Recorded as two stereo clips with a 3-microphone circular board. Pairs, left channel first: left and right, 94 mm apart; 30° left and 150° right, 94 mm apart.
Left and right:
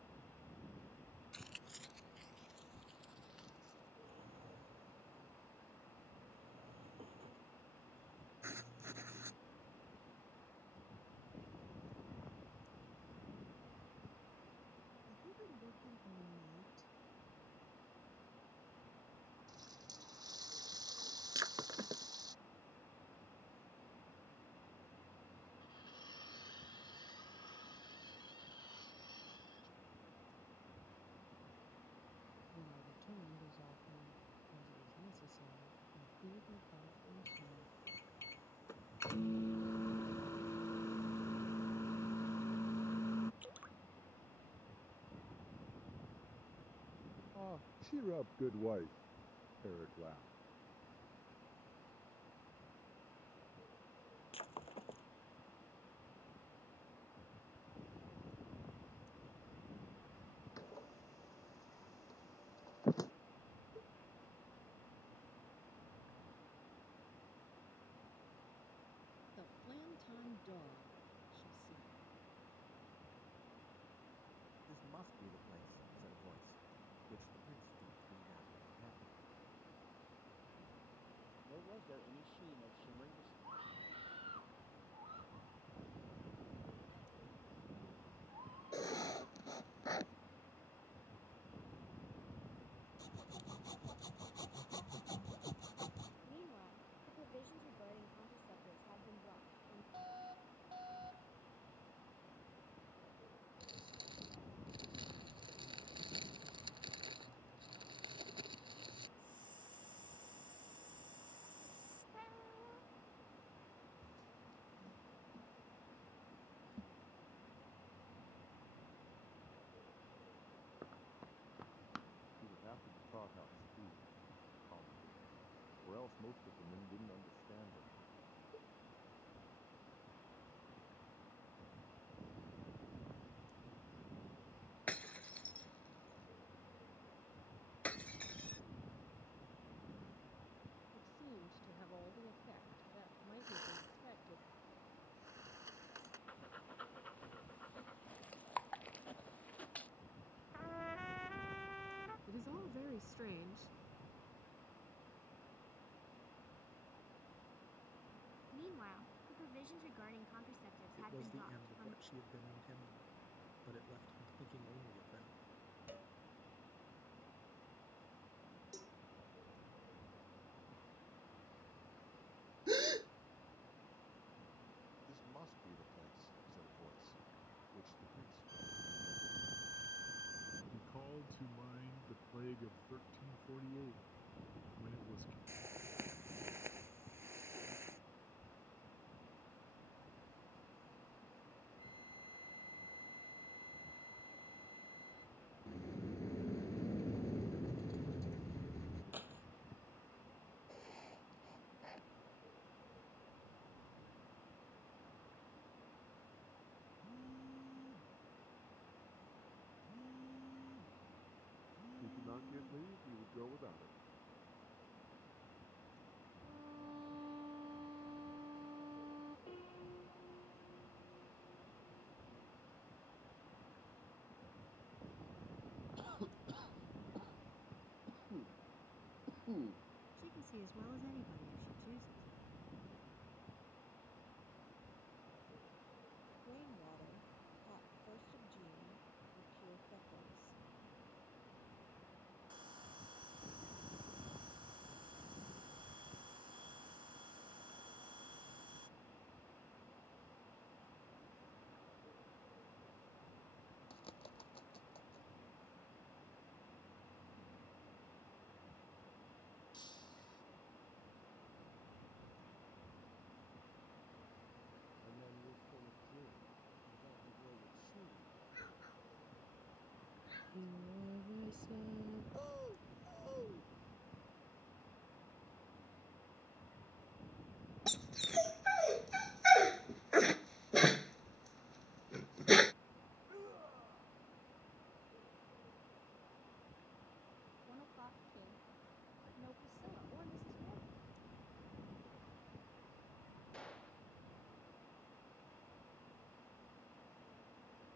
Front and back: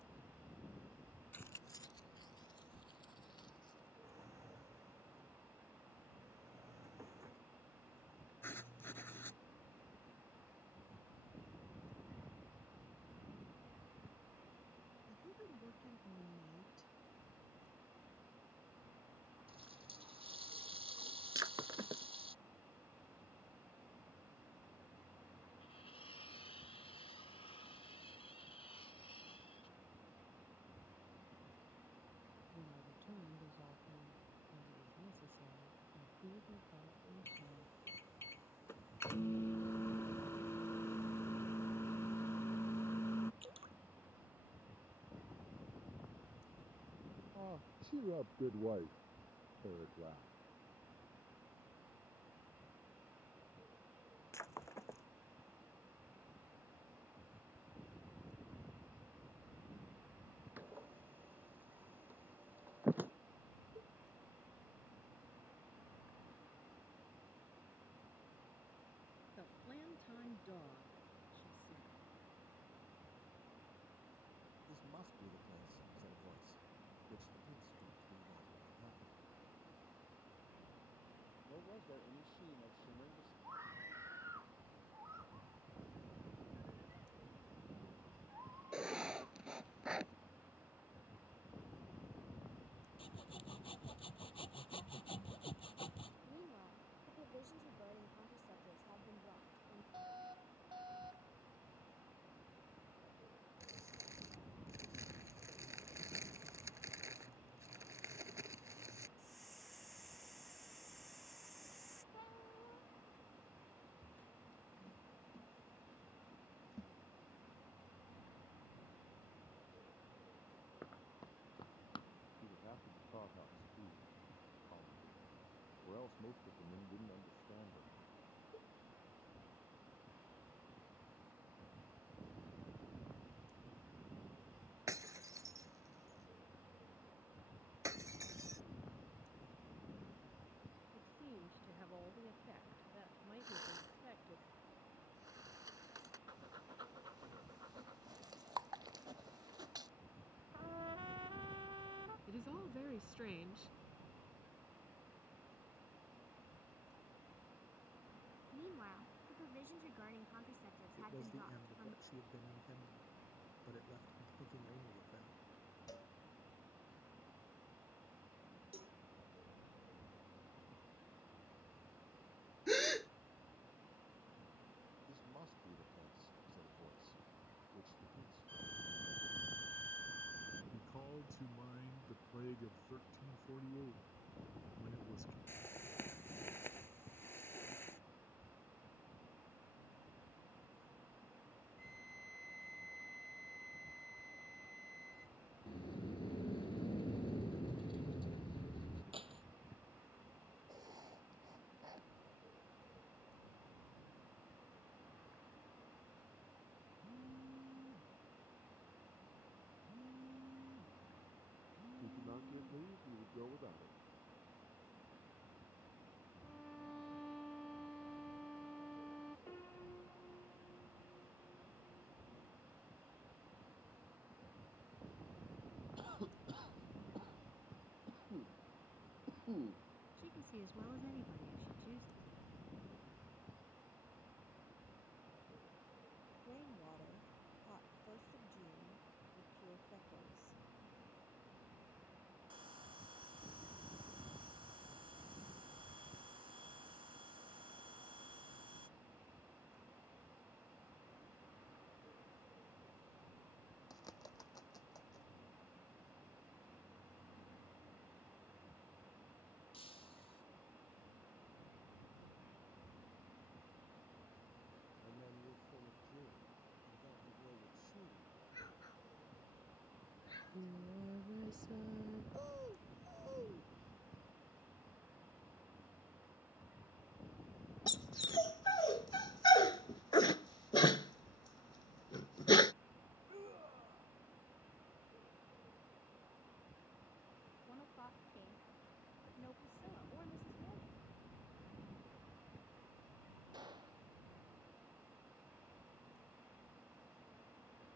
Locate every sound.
1.3 s keys jangling: 15° left; by 3.9 s 10° right
4.0 s a drawer: 95° right
8.4 s writing: 35° right
15.1 s a woman speaking: 65° right
19.5 s a running tap: 135° right
21.4 s breaking glass: 120° right
25.6 s cutlery clinking: 50° left
32.5 s a woman speaking: 145° left
37.2 s a microwave: 65° left
43.4 s dripping: 165° right
47.4 s a man speaking: 175° right
54.3 s breaking glass: 90° left
60.6 s a door slam: 140° left
63.8 s a cowbell: 140° right
69.4 s a woman speaking: 100° left
74.6 s a man speaking: 160° right
81.5 s a man speaking: 10° right
83.4 s a scream: 90° right
88.7 s writing: 130° left
93.0 s sawing: 45° left
96.2 s a woman speaking: 160° left
99.9 s a fire alarm: 115° right
103.6 s crumpling: 95° right
109.2 s a hiss: 60° right
112.1 s a cat meowing: 10° right
114.0 s footsteps: 40° right; by 117.0 s 55° right
120.8 s running footsteps: 45° right; by 122.3 s 5° left
122.4 s a man speaking: 30° left
128.5 s a cowbell: 50° left
134.9 s breaking glass: 160° left
140.9 s a woman speaking: 140° left
143.4 s a rattle: 125° right
146.3 s breathing: 165° left
150.5 s a trumpet: 175° left
152.3 s a woman speaking: 80° right
158.5 s a woman speaking: 145° right
161.0 s a man speaking: 10° right
165.9 s a cowbell: 20° right
168.7 s a cowbell: 140° right
172.7 s a gasp: 60° right
175.0 s a man speaking: 175° right
178.5 s a violin: 45° right
180.7 s a man speaking: 35° left
185.5 s a whoosh: 35° right
191.8 s a flute: 120° left
195.7 s a sliding door: 45° left
199.1 s keys jangling: 160° right
200.7 s writing: 170° left
207.0 s a phone buzzing: 175° left
211.9 s a man speaking: 145° right
216.4 s a violin: 55° right
219.5 s a piano: 95° left
226.0 s a cough: 120° right
230.2 s a woman speaking: 110° right
236.4 s a woman speaking: 95° left
242.5 s a bell: 120° right
253.9 s a bird: 80° left
259.7 s breaking glass: 50° left
265.0 s a man speaking: 65° left
268.5 s an explosion: 60° left
270.3 s singing: 110° right
272.3 s a bird: 175° right
277.9 s a dog barking: 5° left
283.3 s a scream: 135° right
287.7 s a woman speaking: 35° right
293.5 s a gunshot: 170° left